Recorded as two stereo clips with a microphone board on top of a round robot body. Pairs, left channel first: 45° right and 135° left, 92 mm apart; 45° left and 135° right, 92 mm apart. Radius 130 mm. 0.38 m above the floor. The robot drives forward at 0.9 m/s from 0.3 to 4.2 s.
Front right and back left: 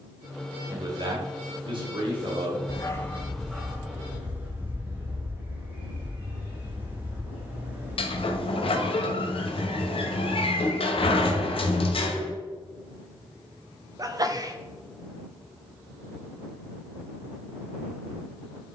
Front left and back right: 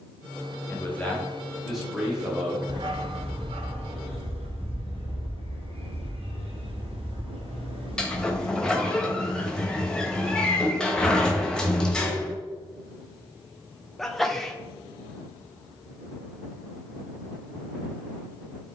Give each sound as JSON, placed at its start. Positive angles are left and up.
{"t": 0.7, "sound": "a man speaking", "azimuth_deg": 105, "distance_m": 1.7}
{"t": 2.7, "sound": "a dog barking", "azimuth_deg": -95, "distance_m": 0.7}
{"t": 8.0, "sound": "a sliding door", "azimuth_deg": -40, "distance_m": 1.1}
{"t": 14.0, "sound": "a sneeze", "azimuth_deg": 130, "distance_m": 1.0}